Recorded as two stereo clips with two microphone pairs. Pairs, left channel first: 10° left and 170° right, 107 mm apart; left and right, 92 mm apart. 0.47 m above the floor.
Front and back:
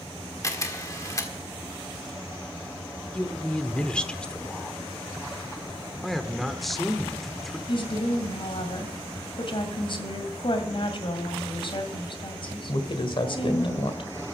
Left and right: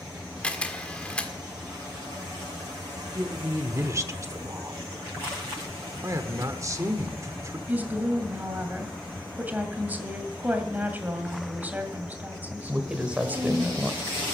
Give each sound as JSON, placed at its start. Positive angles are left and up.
{"t": 0.4, "sound": "a camera shutter", "azimuth_deg": 25, "distance_m": 1.5}
{"t": 3.1, "sound": "a woman speaking", "azimuth_deg": -60, "distance_m": 1.1}
{"t": 6.0, "sound": "a man speaking", "azimuth_deg": -75, "distance_m": 1.3}
{"t": 7.7, "sound": "a woman speaking", "azimuth_deg": -20, "distance_m": 2.0}
{"t": 12.7, "sound": "a woman speaking", "azimuth_deg": -10, "distance_m": 1.7}